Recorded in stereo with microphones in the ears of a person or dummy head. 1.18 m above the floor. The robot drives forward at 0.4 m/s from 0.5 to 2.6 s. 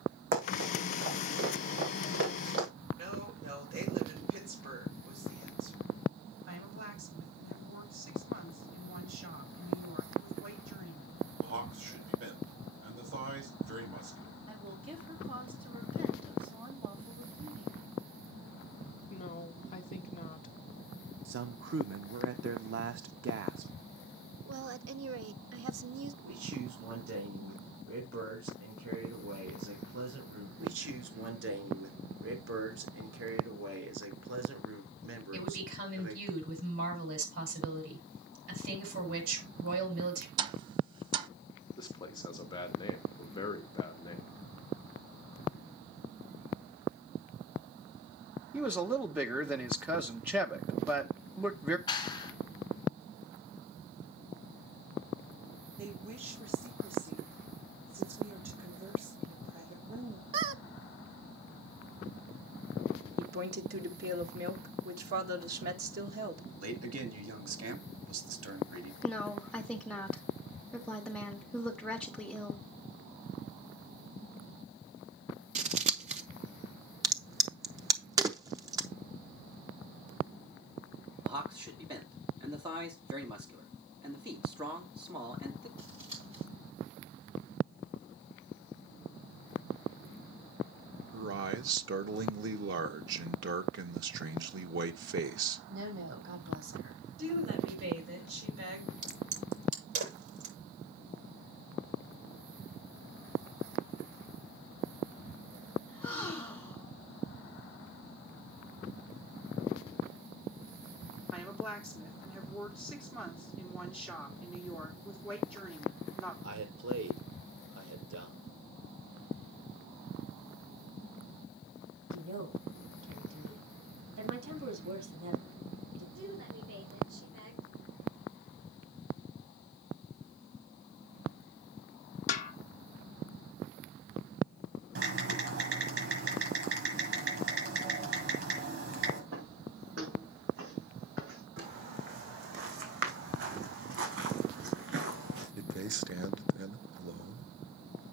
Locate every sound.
0.3 s running footsteps: 55° right (ahead or behind), 4 m
3.0 s a woman speaking: 50° right (ahead or behind), 6 m
6.5 s a woman speaking: 70° right (ahead or behind), 6.5 m
11.4 s a man speaking: 60° right (ahead or behind), 6.5 m
14.5 s a woman speaking: 20° right (ahead or behind), 2.5 m
19.1 s a woman speaking: 50° left (ahead or behind), 1.1 m
21.2 s a man speaking: 60° right (ahead or behind), 0.5 m
24.4 s a woman speaking: 80° right, 0.7 m
26.2 s a man speaking: 85° right, 4.5 m
30.6 s a man speaking: 85° right, 4.5 m
35.3 s a woman speaking: 70° right (ahead or behind), 7.5 m
40.4 s tapping: 30° right (ahead or behind), 0.6 m
41.8 s a man speaking: 30° left (ahead or behind), 1.2 m
48.5 s a man speaking: 5° right (ahead or behind), 0.9 m
51.9 s a clap: 30° left (ahead or behind), 2.0 m
55.8 s a woman speaking: 30° right (ahead or behind), 2.5 m
60.3 s a squeak: 40° right (ahead or behind), 0.7 m
63.2 s a woman speaking: 50° right (ahead or behind), 1.6 m
66.6 s a man speaking: 75° right (ahead or behind), 3 m
69.0 s a woman speaking: 10° left (ahead or behind), 2 m
75.5 s scissors: 30° right (ahead or behind), 0.7 m
77.0 s a crack: 15° right (ahead or behind), 0.7 m
81.2 s a man speaking: 15° right (ahead or behind), 3 m
85.8 s scissors: 25° right (ahead or behind), 4 m
91.1 s a man speaking: 60° right (ahead or behind), 1.1 m
95.7 s a woman speaking: 85° right, 5.5 m
97.2 s a woman speaking: 60° right (ahead or behind), 4.5 m
99.0 s a crack: 60° right (ahead or behind), 8 m
105.9 s a gasp: 15° left (ahead or behind), 3 m
111.3 s a woman speaking: 5° right (ahead or behind), 3 m
116.4 s a man speaking: 85° right, 3.5 m
122.1 s a woman speaking: 90° right, 6.5 m
126.2 s a woman speaking: 45° right (ahead or behind), 6 m
132.3 s a snare drum: 40° left (ahead or behind), 0.8 m
134.9 s typing on a keyboard: 75° right (ahead or behind), 7.5 m
139.3 s footsteps: 80° right, 6.5 m; by 141.4 s 70° right (ahead or behind), 6 m
141.6 s footsteps: 50° right (ahead or behind), 3 m; by 145.5 s 75° right (ahead or behind), 4.5 m
145.6 s a man speaking: 60° right (ahead or behind), 0.8 m